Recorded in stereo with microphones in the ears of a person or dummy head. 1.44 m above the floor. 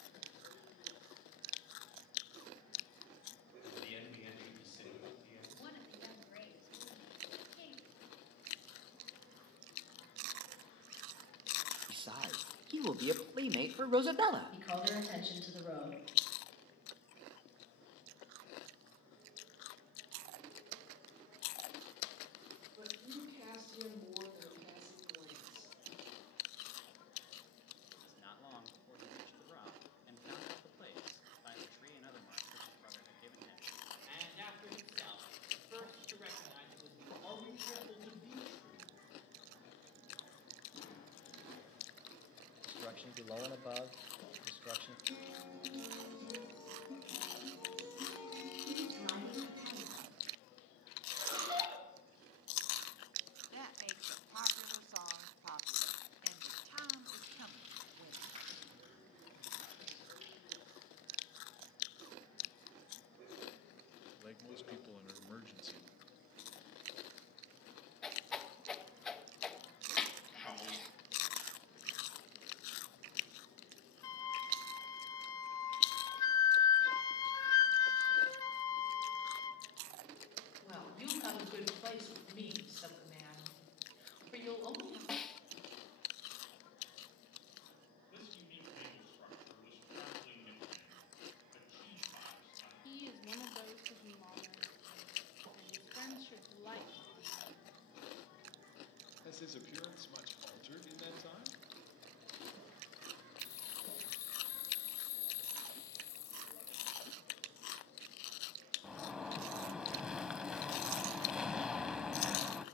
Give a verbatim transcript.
The end, the end, you just sitting at the end. One of the young grapes. Besides, he will be a playmate for Rosabella. He called her attention to the road. But you cast him more than a passing glance. It was not long before he reached the rock and found out the place by the tree and other marks that his brother had given him. And after himself, first to recognize was the always careful to be true. Destruction below and above, destruction. That makes a popular song popular, and the time is coming when. Like most people in an emergency. Place with me, said the man, for you'll only have... This unique naval structure was proudly nicknamed the cheese box. He is one of those to whom all men and his friends should delight. Has his appearance much altered in that time?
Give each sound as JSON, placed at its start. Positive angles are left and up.
{"t": 3.6, "sound": "a man speaking", "side_deg": 30, "distance_m": 4.5}
{"t": 5.5, "sound": "a woman speaking", "side_deg": 55, "distance_m": 3.0}
{"t": 11.9, "sound": "a man speaking", "side_deg": -25, "distance_m": 0.7}
{"t": 14.5, "sound": "a woman speaking", "side_deg": -10, "distance_m": 6.0}
{"t": 22.8, "sound": "a woman speaking", "side_deg": -25, "distance_m": 5.0}
{"t": 27.9, "sound": "a man speaking", "side_deg": 15, "distance_m": 1.5}
{"t": 34.1, "sound": "a man speaking", "side_deg": -15, "distance_m": 4.0}
{"t": 37.2, "sound": "a man speaking", "side_deg": -5, "distance_m": 4.0}
{"t": 40.7, "sound": "running footsteps", "side_deg": 25, "distance_m": 4.5}
{"t": 42.6, "sound": "a man speaking", "side_deg": -5, "distance_m": 0.6}
{"t": 45.1, "sound": "a guitar", "side_deg": -25, "distance_m": 4.0}
{"t": 48.7, "sound": "a woman speaking", "side_deg": -70, "distance_m": 2.0}
{"t": 51.1, "sound": "laughter", "side_deg": -25, "distance_m": 4.0}
{"t": 53.5, "sound": "a woman speaking", "side_deg": -80, "distance_m": 0.5}
{"t": 57.2, "sound": "crumpling", "side_deg": -40, "distance_m": 7.0}
{"t": 64.2, "sound": "a man speaking", "side_deg": -5, "distance_m": 0.7}
{"t": 68.0, "sound": "a whoosh", "side_deg": 0, "distance_m": 0.9}
{"t": 74.0, "sound": "a flute", "side_deg": 20, "distance_m": 1.0}
{"t": 80.6, "sound": "a woman speaking", "side_deg": 0, "distance_m": 6.0}
{"t": 85.1, "sound": "a snare drum", "side_deg": 0, "distance_m": 0.6}
{"t": 88.1, "sound": "a man speaking", "side_deg": 40, "distance_m": 6.0}
{"t": 92.8, "sound": "a woman speaking", "side_deg": 20, "distance_m": 1.6}
{"t": 99.2, "sound": "a man speaking", "side_deg": 45, "distance_m": 1.8}
{"t": 103.4, "sound": "keys jangling", "side_deg": 20, "distance_m": 0.6}
{"t": 108.8, "sound": "a zipper", "side_deg": -5, "distance_m": 0.6}